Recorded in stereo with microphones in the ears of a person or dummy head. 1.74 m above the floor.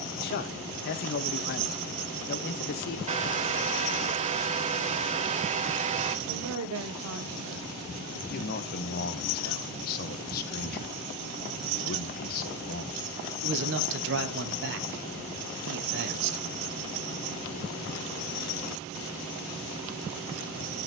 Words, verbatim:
Shot. Passing over the island. Go into the sea. Very, very fun. Even Orphan Morgantown was somewhat of a stranger. It wouldn't be so long. It was enough to drive one back. He advanced.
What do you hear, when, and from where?
0.2 s a man speaking: 45° left (ahead or behind), 0.7 m
3.1 s a hair dryer: 30° right (ahead or behind), 0.8 m
6.3 s a woman speaking: 75° right (ahead or behind), 1.2 m
8.3 s a man speaking: 50° left (ahead or behind), 1.6 m
13.4 s a man speaking: 60° right (ahead or behind), 1.5 m